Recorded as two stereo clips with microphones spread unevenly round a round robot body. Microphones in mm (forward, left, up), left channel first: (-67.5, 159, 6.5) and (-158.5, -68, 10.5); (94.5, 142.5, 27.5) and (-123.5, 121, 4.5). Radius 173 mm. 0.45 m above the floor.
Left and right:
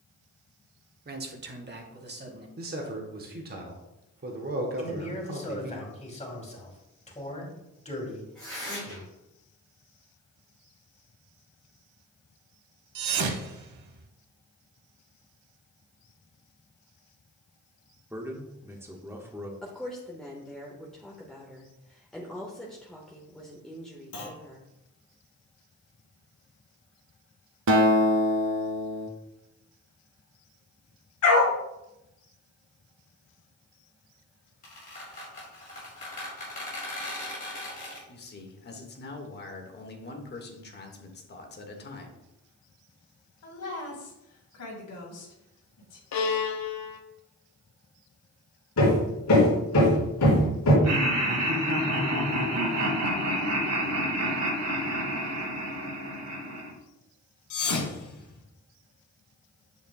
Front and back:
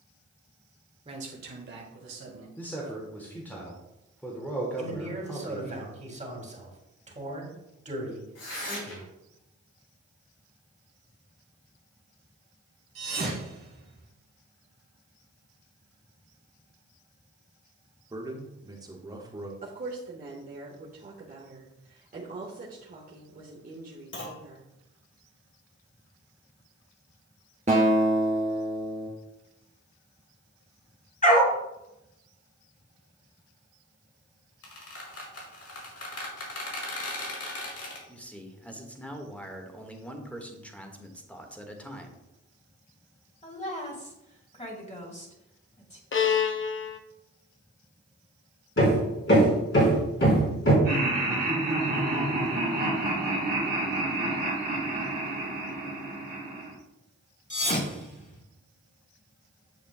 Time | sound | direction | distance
1.1 | a man speaking | 130° right | 0.8 m
2.6 | a man speaking | 80° right | 0.9 m
4.8 | a man speaking | 130° left | 2.5 m
8.3 | tearing paper | 20° right | 3.5 m
12.9 | a thud | 110° right | 0.9 m
18.1 | a man speaking | straight behind | 1.0 m
19.6 | a woman speaking | 155° left | 1.2 m
24.1 | a clunk | 40° left | 1.7 m
27.7 | a guitar | 105° right | 1.1 m
31.2 | a dog barking | 60° left | 2.0 m
34.6 | a squeak | 5° left | 1.8 m
38.1 | a man speaking | 95° left | 1.3 m
43.4 | a woman speaking | 65° left | 2.5 m
46.1 | a violin | 45° left | 0.7 m
48.8 | hammering | 40° left | 4 m
50.8 | laughter | 115° right | 2 m
57.5 | a thud | 65° left | 1.8 m